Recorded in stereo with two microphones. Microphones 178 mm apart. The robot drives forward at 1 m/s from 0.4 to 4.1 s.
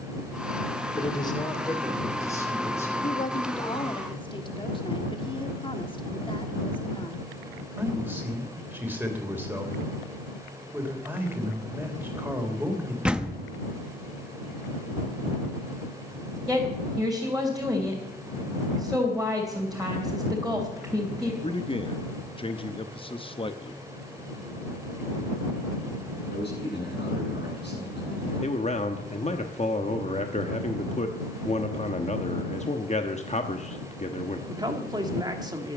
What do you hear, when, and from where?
1.0 s a man speaking: 25° left (ahead or behind), 2.5 m; by 2.9 s 15° left (ahead or behind), 4 m
3.0 s a woman speaking: 50° left (ahead or behind), 1.0 m; by 7.2 s 30° left (ahead or behind), 1.5 m
7.8 s a man speaking: 10° right (ahead or behind), 3 m
13.1 s a door slam: 5° right (ahead or behind), 0.6 m
16.5 s a woman speaking: centre (ahead or behind), 3 m
21.4 s a man speaking: 30° left (ahead or behind), 0.7 m
26.2 s a man speaking: 85° left, 9 m
28.4 s a man speaking: 40° left (ahead or behind), 0.9 m
34.5 s a man speaking: 25° right (ahead or behind), 1.7 m